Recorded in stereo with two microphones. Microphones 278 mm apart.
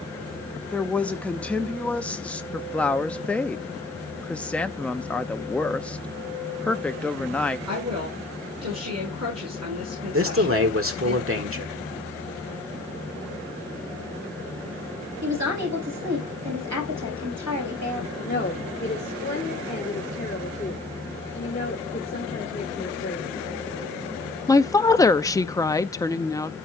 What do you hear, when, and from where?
0.7 s a woman speaking: 5° left (ahead or behind), 1.0 m
2.5 s a woman speaking: 5° left (ahead or behind), 0.5 m
7.7 s a woman speaking: 70° right (ahead or behind), 6.5 m
10.1 s a man speaking: 50° right (ahead or behind), 1.9 m
15.2 s a woman speaking: 75° right (ahead or behind), 5 m
18.2 s a woman speaking: 40° left (ahead or behind), 1.7 m
24.5 s a woman speaking: 10° left (ahead or behind), 0.6 m